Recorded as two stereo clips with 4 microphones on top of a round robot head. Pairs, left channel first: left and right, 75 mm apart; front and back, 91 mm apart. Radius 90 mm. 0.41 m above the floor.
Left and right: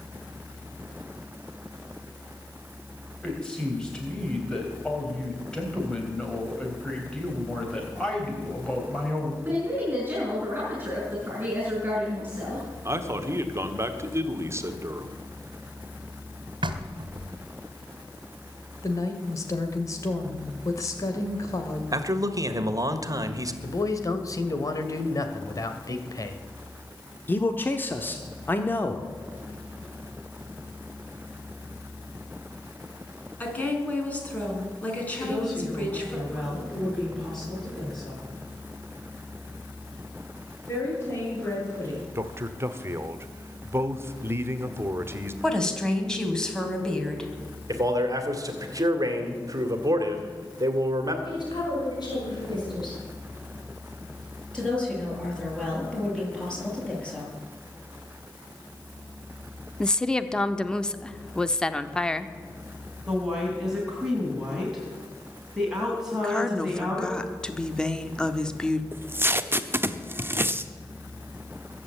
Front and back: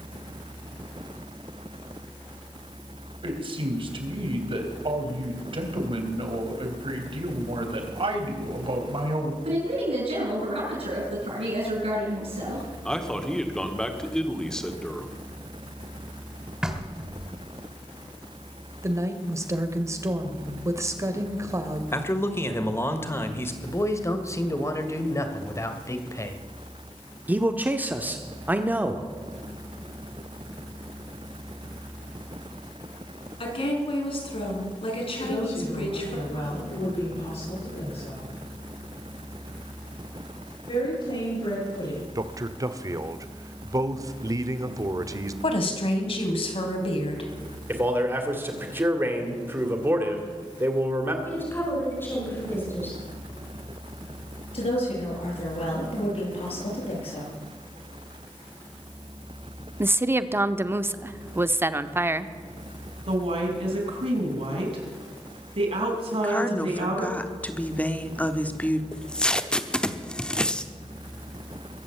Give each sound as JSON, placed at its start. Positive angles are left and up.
{"t": 3.2, "sound": "a man speaking", "azimuth_deg": 170, "distance_m": 3.5}
{"t": 9.4, "sound": "a woman speaking", "azimuth_deg": -160, "distance_m": 7.0}
{"t": 12.8, "sound": "a man speaking", "azimuth_deg": -75, "distance_m": 1.6}
{"t": 16.6, "sound": "knocking", "azimuth_deg": -95, "distance_m": 1.8}
{"t": 18.8, "sound": "a woman speaking", "azimuth_deg": 130, "distance_m": 2.0}
{"t": 21.9, "sound": "a man speaking", "azimuth_deg": -60, "distance_m": 1.5}
{"t": 23.6, "sound": "a man speaking", "azimuth_deg": 55, "distance_m": 2.0}
{"t": 27.3, "sound": "a man speaking", "azimuth_deg": 125, "distance_m": 1.1}
{"t": 33.4, "sound": "a woman speaking", "azimuth_deg": 20, "distance_m": 5.0}
{"t": 35.2, "sound": "a woman speaking", "azimuth_deg": 5, "distance_m": 8.0}
{"t": 40.7, "sound": "a woman speaking", "azimuth_deg": 30, "distance_m": 9.0}
{"t": 42.1, "sound": "a man speaking", "azimuth_deg": -140, "distance_m": 1.1}
{"t": 45.4, "sound": "a woman speaking", "azimuth_deg": 10, "distance_m": 3.0}
{"t": 47.7, "sound": "a man speaking", "azimuth_deg": -115, "distance_m": 2.0}
{"t": 51.2, "sound": "a woman speaking", "azimuth_deg": 70, "distance_m": 6.0}
{"t": 54.5, "sound": "a woman speaking", "azimuth_deg": 10, "distance_m": 8.5}
{"t": 59.8, "sound": "a woman speaking", "azimuth_deg": 155, "distance_m": 0.8}
{"t": 63.1, "sound": "a woman speaking", "azimuth_deg": -175, "distance_m": 5.0}
{"t": 66.1, "sound": "a woman speaking", "azimuth_deg": 35, "distance_m": 1.3}
{"t": 68.9, "sound": "tape being pulled", "azimuth_deg": -70, "distance_m": 0.9}